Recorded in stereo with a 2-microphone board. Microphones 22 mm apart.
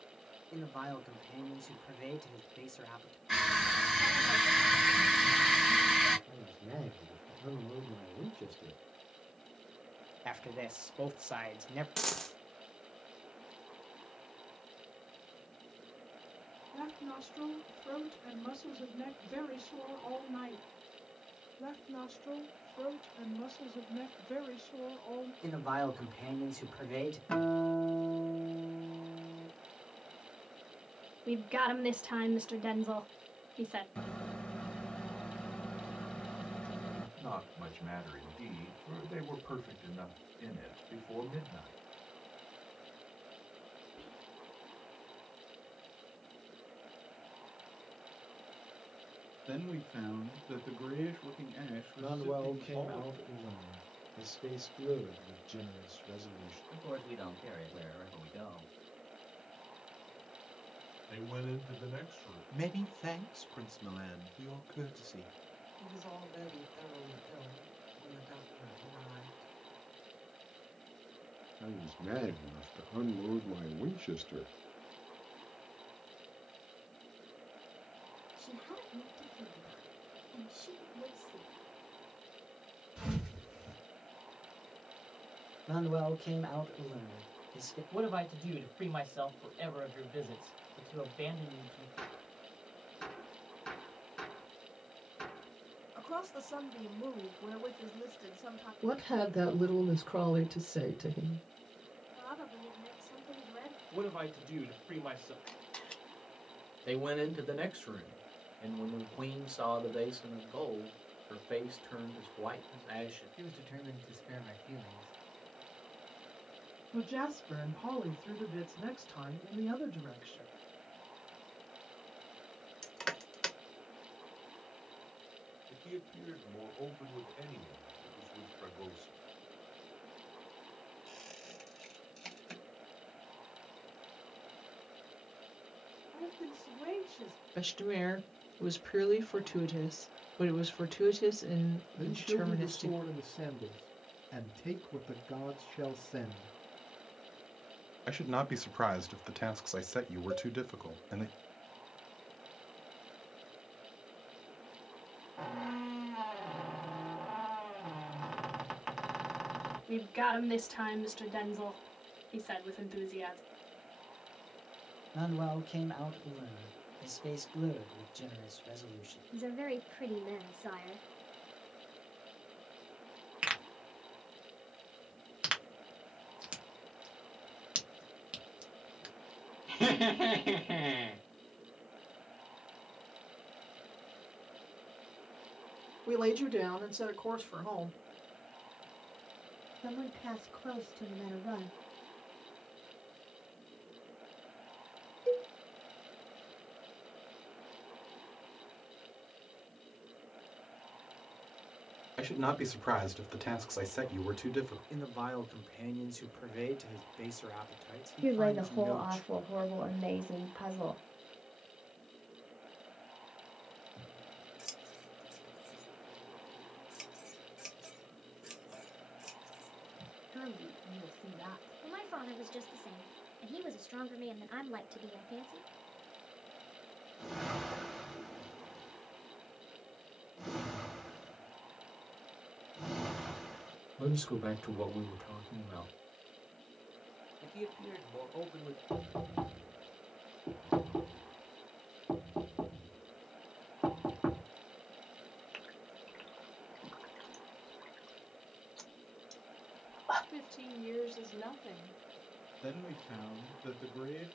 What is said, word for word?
in the vile companions who purvey to his baser appetite. After this, both sides never... Left nostril, throat, and muscles of neck very sore all night. Left nostril, throat, and muscles of neck very sore all night. In the vile companions who purvey to... We've got him this time, Mister Denzel, he said. Not much matter indeed, for they were perfect enough in it before midnight. Then we found that the grayish-looking ash was Manuel came out alone, his face fluid with generous resolution. Of course, we don't carry it wherever we go. They went into the next room. Many thanks, Prince Milan, for your courtesy. He was already thoroughly ill when the doctor arrived. I was mad enough to unload my Winchester. She had a week to think about it, and she would see. Manuel came out alone. His fa- what have I to do to free myself forever of your visits, but to abandon you to... Across the sunbeam move, wherewith is listed sometimes... What had that little Miss Crawley to say to him? Probably it meant something dreadful. What have I to do to free myself? They went into the next room, and when the queen saw the basin of gold, her face turned as white as ashes. She was determined to spare my feelings. But Jasper and Polly threw the bits next time in the other direction. If he appeared more open with anyone, it was with Fragoso. I have been sagacious. Estuaire was purely fortuitous, but it was fortuitous in the deterministic... Then show me the sword and the sandals, and take what the gods shall send. I should not be surprised if the tasks I set you were too difficult, and that... We've got him this time, Mister Denzel, he said with enthusiasm. Manuel came out alone, his face glowed with generous resolution. He's a very pretty man, sire. We laid you down and set a course for home. Someone passed close to him at a run. I should not be surprised if the tasks I set you were too difficult. In the vile companions who purvey to his baser appetites, he, he laid the whole no awful, horrible, amazing puzzle. Surely you will see that. Well, my father was just the same, and he was a stronger man than I'm like to be, I fancy. Let us go back to what we were talking about. If he appeared more open with... Fifteen years is nothing. Then we found that the grayish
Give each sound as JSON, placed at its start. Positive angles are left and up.
{"t": 0.5, "sound": "a man speaking", "side_deg": 20, "distance_m": 0.7}
{"t": 3.3, "sound": "crushing", "side_deg": -20, "distance_m": 2.5}
{"t": 6.3, "sound": "a man speaking", "side_deg": -10, "distance_m": 0.9}
{"t": 10.2, "sound": "a man speaking", "side_deg": -45, "distance_m": 0.5}
{"t": 12.0, "sound": "a dropped coin", "side_deg": 25, "distance_m": 0.6}
{"t": 16.7, "sound": "a woman speaking", "side_deg": -20, "distance_m": 1.7}
{"t": 21.6, "sound": "a woman speaking", "side_deg": 15, "distance_m": 0.8}
{"t": 25.4, "sound": "a man speaking", "side_deg": -25, "distance_m": 2.0}
{"t": 27.3, "sound": "a guitar", "side_deg": 55, "distance_m": 0.7}
{"t": 31.3, "sound": "a woman speaking", "side_deg": -70, "distance_m": 0.6}
{"t": 34.0, "sound": "a microwave", "side_deg": 65, "distance_m": 0.6}
{"t": 37.2, "sound": "a man speaking", "side_deg": -5, "distance_m": 1.4}
{"t": 44.0, "sound": "whispering", "side_deg": -20, "distance_m": 1.6}
{"t": 49.5, "sound": "a man speaking", "side_deg": -70, "distance_m": 0.8}
{"t": 52.0, "sound": "a man speaking", "side_deg": -20, "distance_m": 0.7}
{"t": 56.7, "sound": "a man speaking", "side_deg": -25, "distance_m": 1.0}
{"t": 61.1, "sound": "a man speaking", "side_deg": -20, "distance_m": 2.0}
{"t": 62.5, "sound": "a man speaking", "side_deg": 15, "distance_m": 0.5}
{"t": 65.8, "sound": "a woman speaking", "side_deg": -20, "distance_m": 2.0}
{"t": 71.6, "sound": "a man speaking", "side_deg": -45, "distance_m": 0.5}
{"t": 78.4, "sound": "a woman speaking", "side_deg": -25, "distance_m": 1.9}
{"t": 83.0, "sound": "a thud", "side_deg": -40, "distance_m": 1.3}
{"t": 85.7, "sound": "a man speaking", "side_deg": 0, "distance_m": 1.2}
{"t": 87.9, "sound": "a man speaking", "side_deg": -75, "distance_m": 1.3}
{"t": 92.0, "sound": "a gunshot", "side_deg": 35, "distance_m": 1.4}
{"t": 96.0, "sound": "a woman speaking", "side_deg": -15, "distance_m": 0.9}
{"t": 98.8, "sound": "a woman speaking", "side_deg": -40, "distance_m": 0.7}
{"t": 102.2, "sound": "a woman speaking", "side_deg": 10, "distance_m": 1.3}
{"t": 103.9, "sound": "a man speaking", "side_deg": -65, "distance_m": 1.1}
{"t": 105.4, "sound": "a camera shutter", "side_deg": 55, "distance_m": 0.7}
{"t": 106.8, "sound": "a man speaking", "side_deg": -55, "distance_m": 1.1}
{"t": 113.4, "sound": "a man speaking", "side_deg": -45, "distance_m": 1.4}
{"t": 116.9, "sound": "a woman speaking", "side_deg": -15, "distance_m": 1.3}
{"t": 122.8, "sound": "crushing", "side_deg": 30, "distance_m": 0.7}
{"t": 125.7, "sound": "a man speaking", "side_deg": 0, "distance_m": 1.7}
{"t": 131.1, "sound": "a squeak", "side_deg": 10, "distance_m": 1.6}
{"t": 136.1, "sound": "a woman speaking", "side_deg": -5, "distance_m": 1.2}
{"t": 137.6, "sound": "a woman speaking", "side_deg": 10, "distance_m": 0.6}
{"t": 142.0, "sound": "a man speaking", "side_deg": 20, "distance_m": 1.9}
{"t": 148.1, "sound": "a man speaking", "side_deg": -30, "distance_m": 0.5}
{"t": 150.3, "sound": "a cowbell", "side_deg": 0, "distance_m": 0.7}
{"t": 155.4, "sound": "a squeak", "side_deg": -5, "distance_m": 0.7}
{"t": 159.9, "sound": "a woman speaking", "side_deg": 25, "distance_m": 1.6}
{"t": 165.1, "sound": "a man speaking", "side_deg": 0, "distance_m": 0.8}
{"t": 169.3, "sound": "a woman speaking", "side_deg": -65, "distance_m": 0.5}
{"t": 173.4, "sound": "a pop", "side_deg": -75, "distance_m": 0.8}
{"t": 179.7, "sound": "laughter", "side_deg": -5, "distance_m": 0.5}
{"t": 186.1, "sound": "a woman speaking", "side_deg": -70, "distance_m": 1.0}
{"t": 189.8, "sound": "a woman speaking", "side_deg": -55, "distance_m": 1.3}
{"t": 195.3, "sound": "a cowbell", "side_deg": 50, "distance_m": 0.5}
{"t": 202.2, "sound": "a man speaking", "side_deg": -15, "distance_m": 0.8}
{"t": 204.9, "sound": "a man speaking", "side_deg": 10, "distance_m": 0.6}
{"t": 208.2, "sound": "a woman speaking", "side_deg": -75, "distance_m": 0.7}
{"t": 214.0, "sound": "scissors", "side_deg": -25, "distance_m": 0.9}
{"t": 220.3, "sound": "a woman speaking", "side_deg": -65, "distance_m": 0.8}
{"t": 221.8, "sound": "a woman speaking", "side_deg": -55, "distance_m": 0.8}
{"t": 227.2, "sound": "a whoosh", "side_deg": 0, "distance_m": 1.0}
{"t": 234.0, "sound": "a man speaking", "side_deg": 25, "distance_m": 1.1}
{"t": 237.4, "sound": "a man speaking", "side_deg": 35, "distance_m": 0.8}
{"t": 238.9, "sound": "knocking", "side_deg": 0, "distance_m": 1.5}
{"t": 245.5, "sound": "a gasp", "side_deg": 15, "distance_m": 0.9}
{"t": 250.3, "sound": "a woman speaking", "side_deg": 40, "distance_m": 0.6}
{"t": 252.6, "sound": "a man speaking", "side_deg": 40, "distance_m": 0.7}